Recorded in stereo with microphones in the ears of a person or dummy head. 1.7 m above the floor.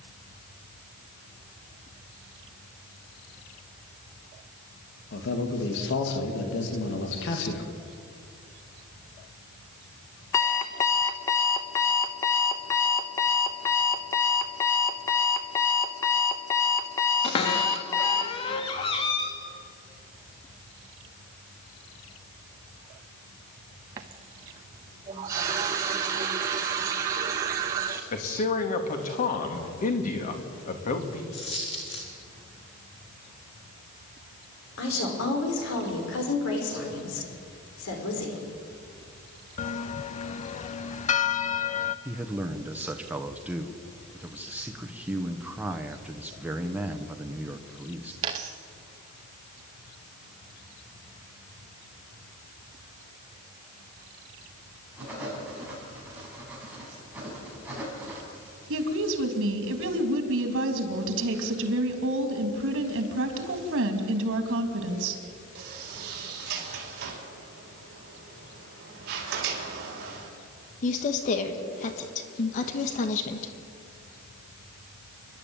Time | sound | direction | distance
5.1 | a man speaking | 65° left (ahead or behind) | 2.5 m
10.3 | an alarm clock | 20° left (ahead or behind) | 1.0 m
17.2 | a cupboard door | 30° left (ahead or behind) | 1.5 m
24.0 | a running tap | 20° right (ahead or behind) | 0.9 m
28.1 | a man speaking | 45° left (ahead or behind) | 2.5 m
31.3 | a dropped coin | 30° left (ahead or behind) | 4 m
34.8 | a woman speaking | 80° left | 5 m
39.6 | a bell | 40° left (ahead or behind) | 0.6 m
42.0 | a man speaking | 10° right (ahead or behind) | 1.1 m
48.2 | a dropped coin | 20° right (ahead or behind) | 1.0 m
55.0 | writing | 10° right (ahead or behind) | 6 m
58.7 | a woman speaking | 80° right | 3 m
65.5 | a sliding door | 55° right (ahead or behind) | 4 m
70.8 | a woman speaking | 40° left (ahead or behind) | 1.5 m